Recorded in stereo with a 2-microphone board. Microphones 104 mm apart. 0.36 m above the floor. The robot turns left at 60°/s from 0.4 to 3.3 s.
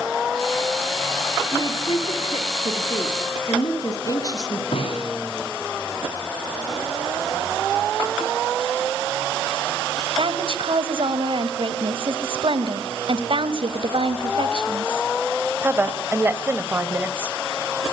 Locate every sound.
1.5 s a woman speaking: 150° left, 5 m; by 4.6 s 40° left, 5 m
4.7 s a snare drum: 65° left (ahead or behind), 9 m
10.2 s a woman speaking: 55° right (ahead or behind), 1.9 m
15.6 s a woman speaking: 20° right (ahead or behind), 1.6 m